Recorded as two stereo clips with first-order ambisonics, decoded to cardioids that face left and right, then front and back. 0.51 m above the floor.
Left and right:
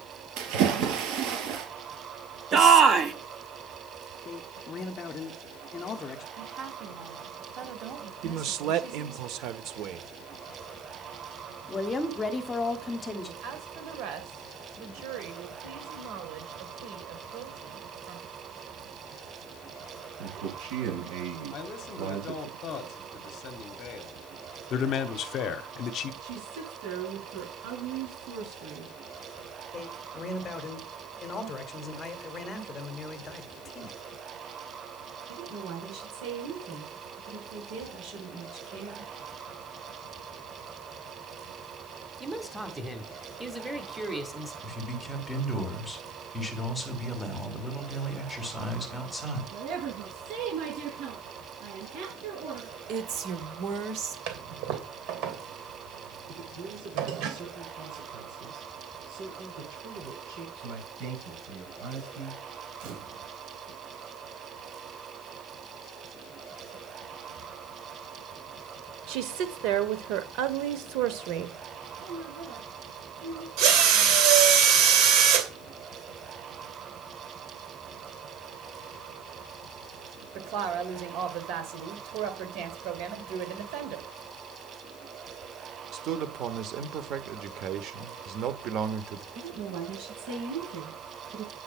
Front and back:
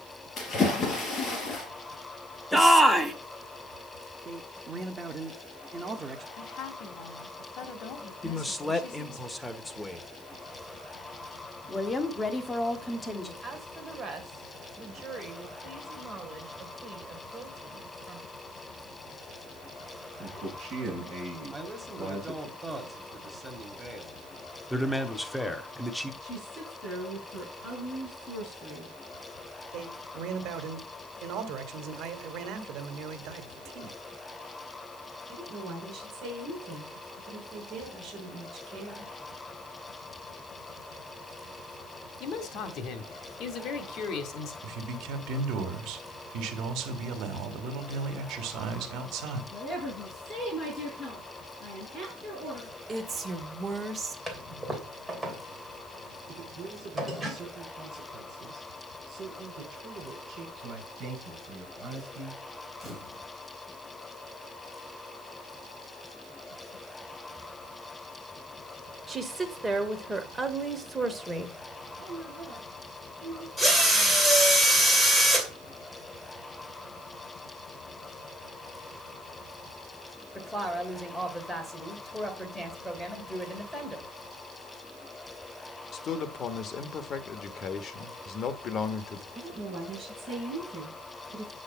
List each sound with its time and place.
0.4 s a splash: 65° right, 3.5 m
2.5 s a shout: 90° right, 1.4 m
4.2 s a man speaking: 125° left, 0.8 m
6.4 s a woman speaking: 45° right, 2.5 m
8.2 s a man speaking: 80° right, 1.1 m
11.7 s a woman speaking: 50° left, 1.3 m
13.4 s a woman speaking: 105° right, 2.5 m
20.2 s a man speaking: 105° right, 7 m
21.5 s a man speaking: 110° left, 1.2 m
24.7 s a man speaking: 80° left, 1.0 m
26.2 s a woman speaking: 85° right, 7.5 m
29.7 s a man speaking: 155° left, 1.6 m
35.3 s a woman speaking: 125° right, 5.5 m
42.2 s a man speaking: 5° right, 1.6 m
44.6 s a man speaking: 175° left, 1.9 m
49.5 s a woman speaking: 80° right, 6 m
52.9 s a woman speaking: 115° right, 2.0 m
54.3 s a toilet flushing: 95° right, 2.5 m
56.3 s a man speaking: 125° right, 8 m
60.6 s a man speaking: 125° right, 6 m
62.8 s a camera shutter: 80° right, 3 m
69.1 s a woman speaking: 100° right, 1.5 m
72.0 s a woman speaking: 130° right, 6.5 m
73.6 s a drill: 90° right, 2.5 m
80.3 s a woman speaking: 90° right, 2.5 m
85.9 s a man speaking: 50° right, 1.1 m
89.3 s a woman speaking: 100° right, 7 m